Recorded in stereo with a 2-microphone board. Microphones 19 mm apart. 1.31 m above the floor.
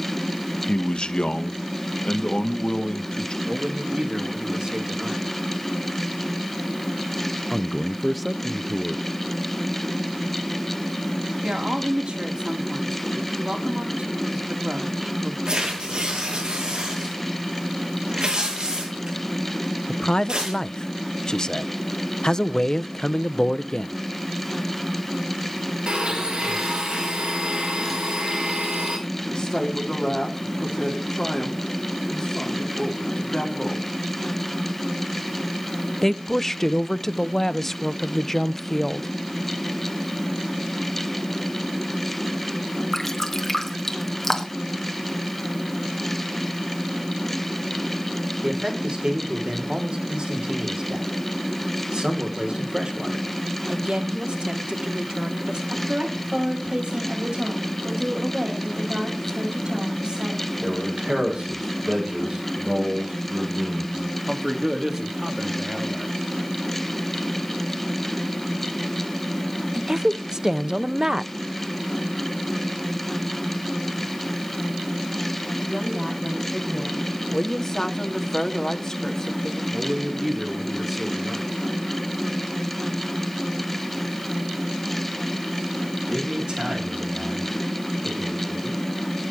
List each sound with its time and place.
0.7 s a man speaking: 75° left (ahead or behind), 0.9 m; by 3.3 s 50° left (ahead or behind), 2.5 m
3.4 s a man speaking: 55° right (ahead or behind), 2.5 m
7.5 s a man speaking: centre (ahead or behind), 0.6 m
11.4 s a woman speaking: 80° right, 4 m
15.5 s tearing paper: 65° right (ahead or behind), 9.5 m
19.9 s a man speaking: 40° left (ahead or behind), 0.7 m
25.9 s a blender: 75° right (ahead or behind), 5.5 m
29.3 s a woman speaking: 35° left (ahead or behind), 3.5 m
36.0 s a woman speaking: 20° left (ahead or behind), 0.7 m
42.9 s dripping: 10° left (ahead or behind), 2.5 m
48.4 s a man speaking: 65° right (ahead or behind), 4 m
53.7 s a woman speaking: 75° right (ahead or behind), 2.5 m
55.7 s a woman speaking: 75° right (ahead or behind), 8 m
60.6 s a man speaking: 65° right (ahead or behind), 8 m
64.3 s a man speaking: 30° right (ahead or behind), 3 m
69.8 s a woman speaking: 40° right (ahead or behind), 0.8 m
75.7 s a woman speaking: 20° right (ahead or behind), 8 m
77.3 s a woman speaking: 25° left (ahead or behind), 2.5 m
79.7 s a man speaking: 20° right (ahead or behind), 3 m
86.1 s a man speaking: 70° right (ahead or behind), 8 m